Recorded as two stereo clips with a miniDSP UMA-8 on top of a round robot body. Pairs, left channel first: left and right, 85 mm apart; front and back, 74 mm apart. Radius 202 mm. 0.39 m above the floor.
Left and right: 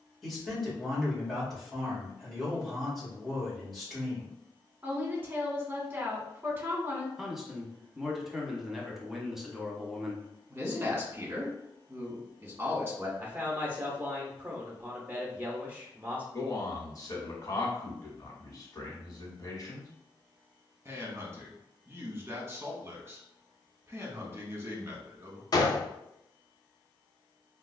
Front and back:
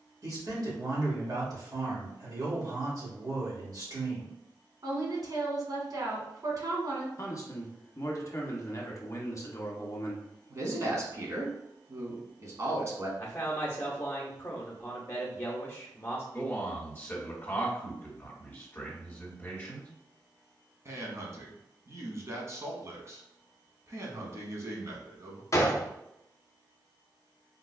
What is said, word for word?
He spent it wandering about the farm and the old haunts of wood and stream. Only the tail was left out, for Tom wanted honest and more determined than ever to win this adorable woman. Visit asked Peter, who is always glad. I found myself lying prone upon a bed of yellowish, moss... Go on, said Lecoq, who could not restrain his impatience. Panhunting, used at salt licks. Panhunting is a method of...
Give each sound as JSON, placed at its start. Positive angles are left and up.
{"t": 0.2, "sound": "a man speaking", "azimuth_deg": 180, "distance_m": 1.9}
{"t": 4.8, "sound": "a woman speaking", "azimuth_deg": -155, "distance_m": 1.5}
{"t": 7.2, "sound": "a man speaking", "azimuth_deg": -5, "distance_m": 1.1}
{"t": 10.5, "sound": "a man speaking", "azimuth_deg": -150, "distance_m": 1.4}
{"t": 13.2, "sound": "a man speaking", "azimuth_deg": -40, "distance_m": 0.9}
{"t": 16.3, "sound": "a man speaking", "azimuth_deg": 60, "distance_m": 1.6}
{"t": 20.9, "sound": "a man speaking", "azimuth_deg": -145, "distance_m": 1.3}
{"t": 25.5, "sound": "a gunshot", "azimuth_deg": 45, "distance_m": 0.6}